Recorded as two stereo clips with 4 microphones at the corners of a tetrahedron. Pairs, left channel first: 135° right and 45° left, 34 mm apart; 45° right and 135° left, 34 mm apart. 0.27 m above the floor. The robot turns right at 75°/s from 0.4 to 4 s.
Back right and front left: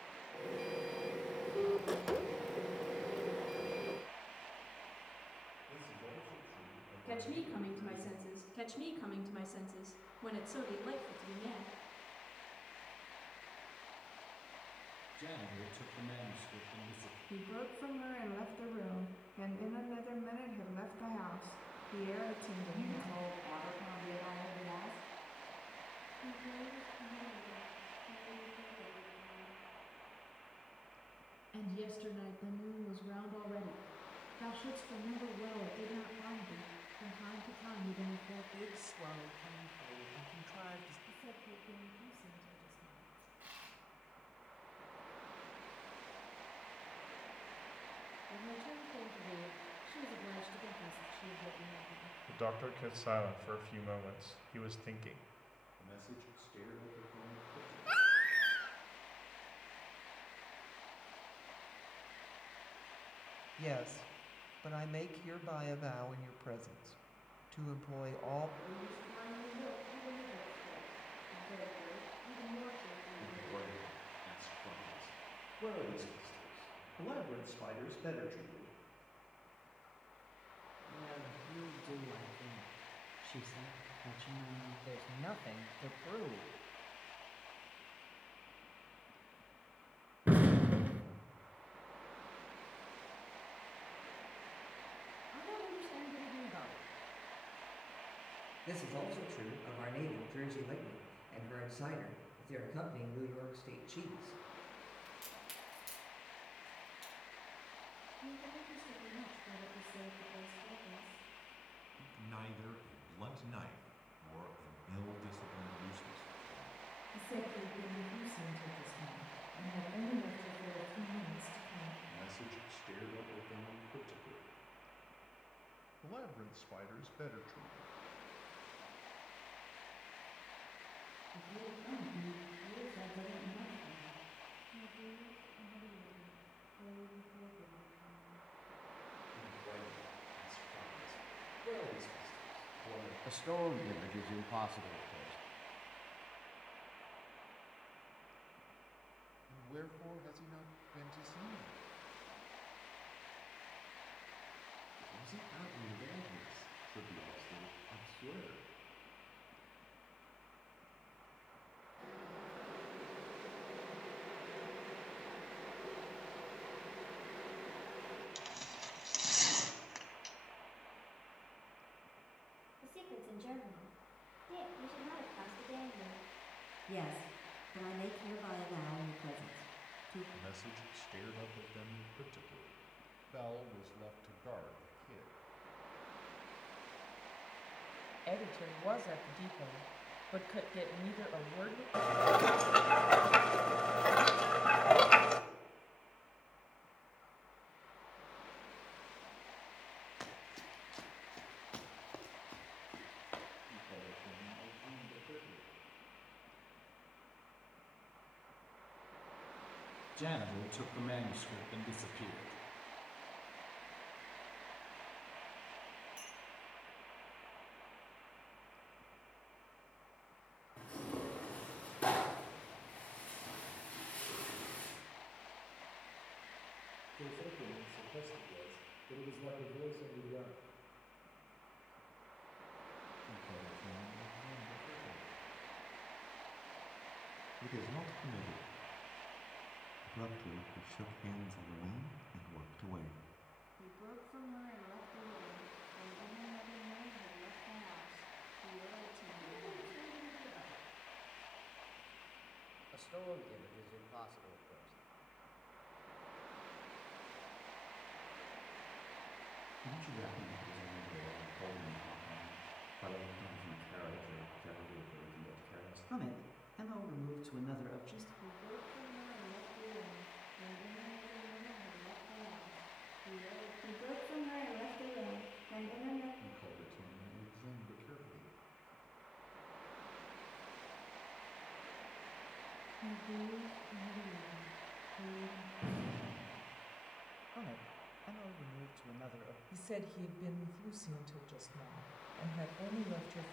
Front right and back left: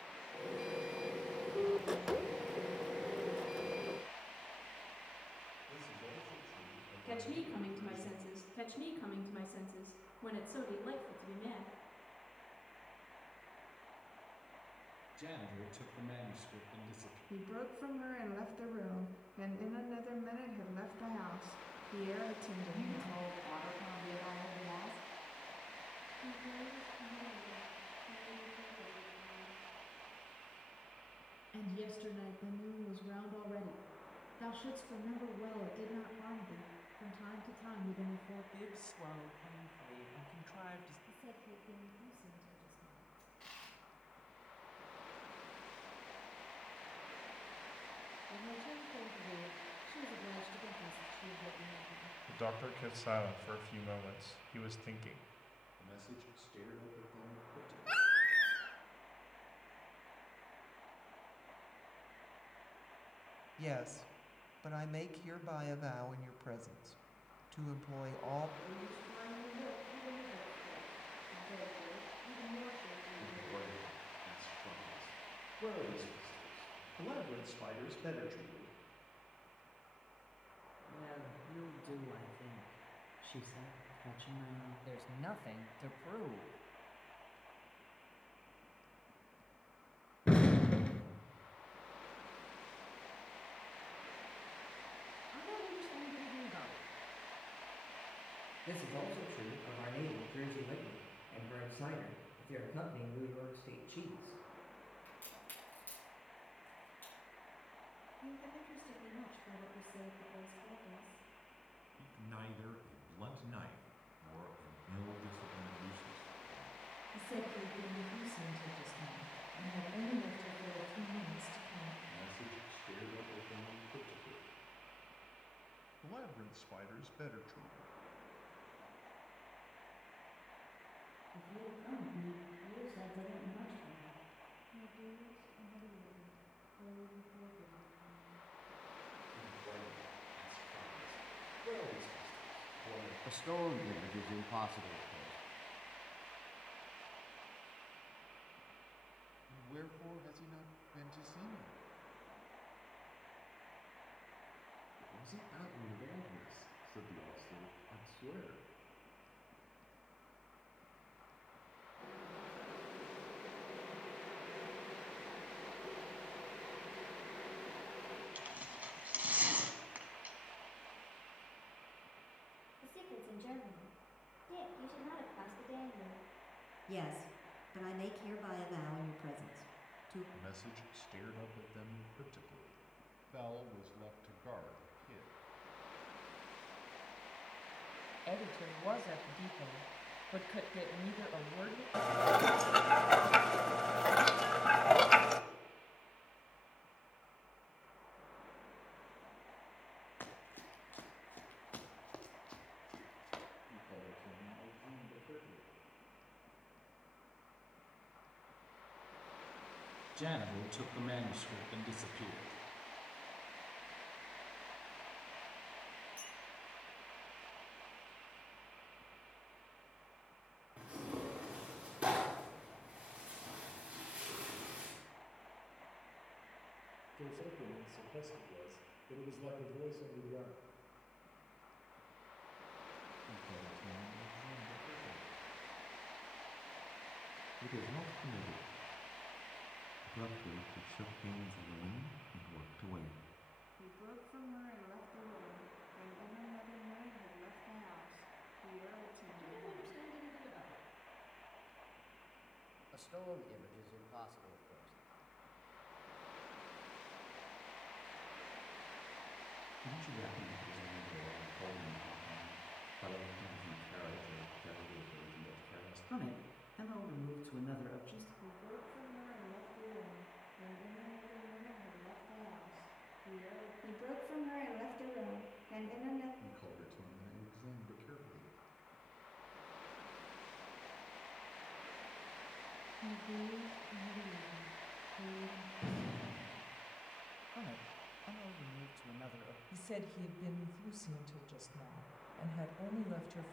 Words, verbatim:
Catch me coming to my senses, catch me coming to my senses, when it's so delightful to be mad. Janitor took the manuscript and disappeared. He broke from her and left the room, and in another minute had left the house. The air attended him. You told Abercrombie about what he has? And yesternight the moon was round already. Thou shouldst remember well it did not find thee. From time to time he then felt it swallowed painfully and contrived to set the increasing to his mind. When her turn came to read, she was obliged to confess that she had written nothing. The doctor kept silent for a few moments. He was thinking. The message stared at the corner quickly. Yes, but I make hereby a vow in your presence to employ all. Where are these pistols? Elaborate spiders better treated. Well, you'll do, I think, she said, touching my mouth. There's nothing to prove. I don't understand where you go. This is also true of our neighbor, Jersey Lady, and her outsider, with their accompanying New York State cheese. You don't interested me much by what you say of the place weapons. Neither a blunt knife nor an ill-disciplined useless. I said you had been with you until just now, and had only left her for a few minutes to come. The message stared up at them cryptically. The labyrinth spider's better treated. If you had come, you would have said very much for me. My dears, and how do you do? Very before you. Where are these pistols? A stone image is impossible, of course. Wherefore has he not been to see me? Was he out in the darkness? Said the officer. I swear. In Germany. Dick, you should not have crossed the Danube. Yes, but I make hereby a vow in your presence. To the message stared up at them cryptically. Val was left to guard the kid. Editor was at the depot, but could get neither a word. Janitor took the manuscript and disappeared. His opinion suggested was that it was like a voice in the yard. It is not familiar. Abruptly, he shook hands on the wing and walked away. He broke from her and left the room, and in another minute had left the house. The earl attended. A stone image is impossible, of course. Didn't you reckon it was only there and holding the hotline? Following him from carriage or devil with the revealed carriage? From it, Emma removed to another of just he broke from her and left the room, and in another minute had left the house. He, he broke from her and left the room, and in another he called her to him and examined her carefully. He breathed heavily. From it, Emma removed to another of he said he had been with Lucy until just now, and had only left her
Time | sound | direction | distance
5.7 | a man speaking | 30° left | 7.5 m
7.0 | a woman speaking | 110° right | 5.5 m
8.5 | a woman speaking | 60° right | 4 m
15.2 | a man speaking | 160° right | 3.5 m
17.3 | a woman speaking | 170° right | 2.5 m
22.7 | a woman speaking | 25° left | 9.5 m
26.2 | a woman speaking | 150° right | 8.5 m
31.5 | a woman speaking | 90° right | 3 m
38.5 | a woman speaking | 15° right | 1.5 m
41.1 | a woman speaking | straight behind | 5 m
43.2 | a dropped coin | 15° left | 7 m
48.3 | a woman speaking | 5° right | 3.5 m
52.3 | a man speaking | 35° left | 1.1 m
55.8 | a man speaking | 135° right | 6.5 m
57.9 | a baby crying | 90° right | 1.1 m
63.6 | a woman speaking | 150° right | 1.0 m
68.6 | a woman speaking | 100° right | 4 m
73.2 | a man speaking | 95° right | 7 m
77.0 | a man speaking | 140° right | 7 m
80.9 | a woman speaking | 80° right | 3 m
84.8 | a man speaking | 145° right | 1.0 m
90.3 | an explosion | 10° left | 1.2 m
95.3 | a woman speaking | 75° left | 2.5 m
98.7 | a man speaking | 65° right | 5.5 m
105.0 | a crack | 40° right | 8.5 m
108.2 | a woman speaking | 85° right | 7.5 m
112.0 | a man speaking | 120° left | 3 m
117.1 | a woman speaking | 120° right | 5.5 m
122.1 | a man speaking | 50° right | 5.5 m
126.0 | a man speaking | 110° right | 1.0 m
131.3 | a woman speaking | 130° right | 7.5 m
134.7 | a woman speaking | 170° right | 8 m
139.3 | a man speaking | 170° left | 5.5 m
143.2 | a man speaking | 95° left | 1.4 m
149.5 | a man speaking | 95° left | 1.3 m
155.0 | a man speaking | 90° right | 3 m
162.0 | boiling | 55° right | 8.5 m
168.3 | tearing paper | 125° left | 1.8 m
172.8 | a woman speaking | 15° right | 6.5 m
176.9 | a woman speaking | 135° right | 2.5 m
180.3 | a man speaking | 40° right | 1.3 m
183.3 | a man speaking | 115° left | 1.4 m
188.3 | a woman speaking | 90° right | 1.2 m
191.9 | dishes clattering | 105° right | 0.8 m
200.2 | running footsteps | 45° right | 2.5 m
203.7 | a man speaking | 60° right | 7 m
210.2 | a man speaking | 165° right | 2.5 m
216.2 | a clink | 15° right | 5.5 m
220.8 | tearing paper | 175° right | 8.5 m
227.2 | a man speaking | 130° right | 4.5 m
233.3 | a man speaking | 15° left | 2.5 m
237.6 | a man speaking | 80° right | 1.9 m
243.8 | a woman speaking | 100° left | 2.5 m
249.4 | a woman speaking | 120° right | 6 m
252.9 | a man speaking | 160° right | 1.5 m
259.8 | a man speaking | 10° left | 4 m
266.1 | a man speaking | 65° right | 3.5 m
268.4 | a woman speaking | 150° right | 4.5 m
273.8 | a woman speaking | 145° right | 5.5 m
276.4 | a man speaking | 95° right | 3 m
283.0 | a woman speaking | 45° left | 3.5 m
285.8 | an explosion | 20° left | 3 m
287.6 | a man speaking | 55° left | 0.9 m
289.7 | a woman speaking | 5° left | 1.4 m